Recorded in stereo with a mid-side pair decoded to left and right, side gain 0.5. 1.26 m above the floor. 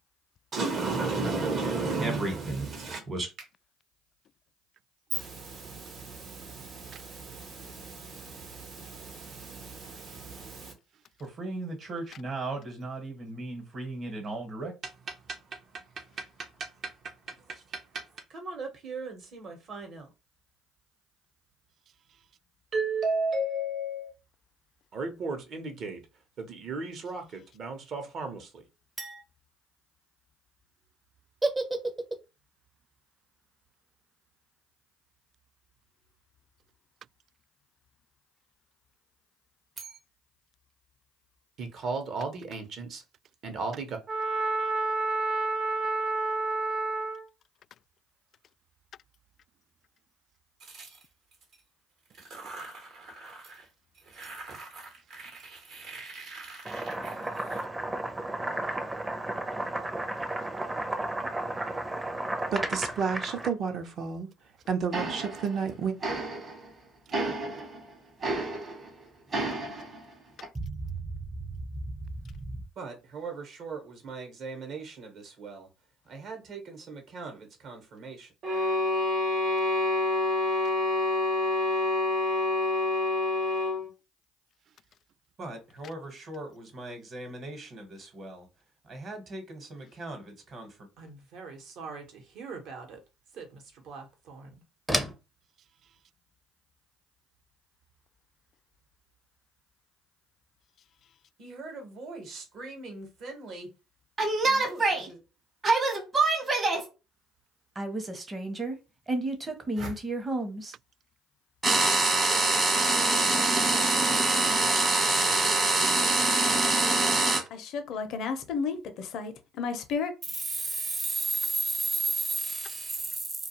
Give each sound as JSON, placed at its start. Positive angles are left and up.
{"t": 0.5, "sound": "a sliding door", "azimuth_deg": -50, "distance_m": 0.8}
{"t": 2.0, "sound": "a man speaking", "azimuth_deg": -40, "distance_m": 1.1}
{"t": 3.4, "sound": "a finger snap", "azimuth_deg": -65, "distance_m": 1.1}
{"t": 5.1, "sound": "a hiss", "azimuth_deg": -65, "distance_m": 0.9}
{"t": 11.2, "sound": "a man speaking", "azimuth_deg": -55, "distance_m": 1.1}
{"t": 14.8, "sound": "ticking", "azimuth_deg": -50, "distance_m": 0.6}
{"t": 18.3, "sound": "a woman speaking", "azimuth_deg": -50, "distance_m": 1.0}
{"t": 22.7, "sound": "a doorbell", "azimuth_deg": -50, "distance_m": 1.0}
{"t": 24.9, "sound": "a man speaking", "azimuth_deg": -55, "distance_m": 0.8}
{"t": 29.0, "sound": "a clink", "azimuth_deg": -25, "distance_m": 0.6}
{"t": 31.4, "sound": "a giggle", "azimuth_deg": -20, "distance_m": 0.5}
{"t": 39.8, "sound": "a bell", "azimuth_deg": -35, "distance_m": 0.6}
{"t": 41.6, "sound": "a man speaking", "azimuth_deg": -55, "distance_m": 0.8}
{"t": 44.1, "sound": "a trumpet", "azimuth_deg": -55, "distance_m": 0.7}
{"t": 50.6, "sound": "a crack", "azimuth_deg": -65, "distance_m": 0.9}
{"t": 56.6, "sound": "boiling", "azimuth_deg": -20, "distance_m": 0.6}
{"t": 62.5, "sound": "a woman speaking", "azimuth_deg": -55, "distance_m": 0.6}
{"t": 64.9, "sound": "ticking", "azimuth_deg": -40, "distance_m": 1.0}
{"t": 70.5, "sound": "an explosion", "azimuth_deg": -15, "distance_m": 0.5}
{"t": 72.8, "sound": "a man speaking", "azimuth_deg": -60, "distance_m": 1.0}
{"t": 78.4, "sound": "a violin", "azimuth_deg": -55, "distance_m": 1.0}
{"t": 85.4, "sound": "a man speaking", "azimuth_deg": -45, "distance_m": 1.1}
{"t": 91.0, "sound": "a woman speaking", "azimuth_deg": -70, "distance_m": 0.9}
{"t": 94.9, "sound": "a door slam", "azimuth_deg": -5, "distance_m": 0.5}
{"t": 101.4, "sound": "a woman speaking", "azimuth_deg": -60, "distance_m": 1.1}
{"t": 104.2, "sound": "a shout", "azimuth_deg": -35, "distance_m": 0.9}
{"t": 107.8, "sound": "a woman speaking", "azimuth_deg": -25, "distance_m": 0.7}
{"t": 109.8, "sound": "a whoosh", "azimuth_deg": -60, "distance_m": 1.0}
{"t": 111.6, "sound": "a drill", "azimuth_deg": -25, "distance_m": 0.8}
{"t": 117.5, "sound": "a woman speaking", "azimuth_deg": 65, "distance_m": 0.6}
{"t": 120.2, "sound": "keys jangling", "azimuth_deg": -25, "distance_m": 0.6}